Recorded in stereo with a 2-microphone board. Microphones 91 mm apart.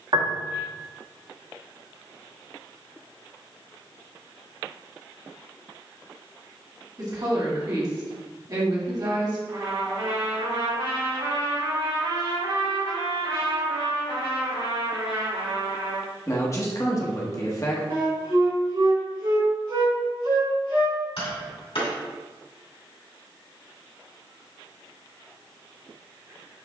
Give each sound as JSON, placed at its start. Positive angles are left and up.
{"t": 0.1, "sound": "a piano", "side_deg": -55, "distance_m": 0.7}
{"t": 7.0, "sound": "a woman speaking", "side_deg": -45, "distance_m": 1.7}
{"t": 9.5, "sound": "a trumpet", "side_deg": -65, "distance_m": 1.6}
{"t": 16.3, "sound": "a man speaking", "side_deg": 35, "distance_m": 1.0}
{"t": 17.9, "sound": "a flute", "side_deg": -65, "distance_m": 1.8}
{"t": 21.2, "sound": "tapping", "side_deg": 75, "distance_m": 1.9}